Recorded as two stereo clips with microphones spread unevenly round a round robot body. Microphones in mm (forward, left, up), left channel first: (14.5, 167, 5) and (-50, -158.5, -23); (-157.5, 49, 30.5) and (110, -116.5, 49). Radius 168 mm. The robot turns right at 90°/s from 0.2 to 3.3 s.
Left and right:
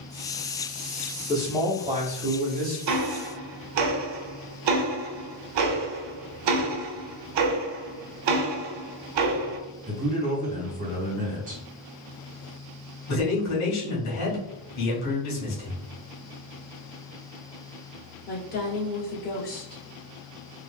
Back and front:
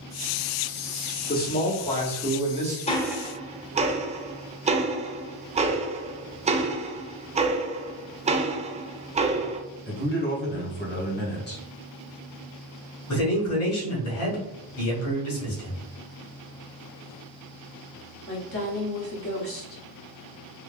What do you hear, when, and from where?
1.3 s a man speaking: 150° left, 1.3 m; by 2.8 s 80° right, 1.3 m
2.9 s ticking: 145° right, 0.7 m; by 9.6 s 105° right, 0.7 m
9.9 s a man speaking: 160° right, 2.0 m
13.1 s a man speaking: 115° left, 2 m
18.3 s a woman speaking: 135° left, 1.4 m